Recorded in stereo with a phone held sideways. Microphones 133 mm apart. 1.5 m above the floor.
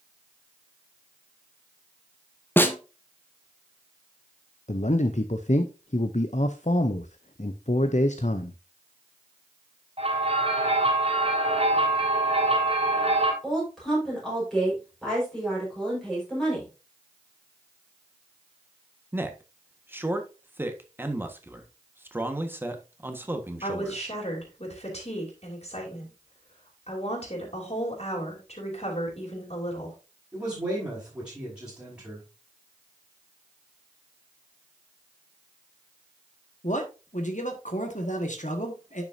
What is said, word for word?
The London people think he will be off Falmouth in four days' time. Old Pump in Aldgate buys the article and pays the money. Neck. Short, thick, and muscular. Strongly set on sloping shoulders. I was shattered with fatigue and excitement. I wanted a whole hour to recover even a little. It was Weymouth which he had just entered. What? Would you give up Corinth without a struggle? It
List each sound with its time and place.
2.6 s a snare drum: 15° left (ahead or behind), 1.0 m
4.7 s a man speaking: 60° left (ahead or behind), 0.6 m
10.0 s a bell: 45° right (ahead or behind), 4.5 m
13.4 s a woman speaking: 5° left (ahead or behind), 4.5 m
19.1 s a man speaking: 15° right (ahead or behind), 1.4 m
23.6 s a woman speaking: 50° left (ahead or behind), 3 m
30.3 s a man speaking: 5° right (ahead or behind), 5 m
36.6 s a man speaking: 65° left (ahead or behind), 1.5 m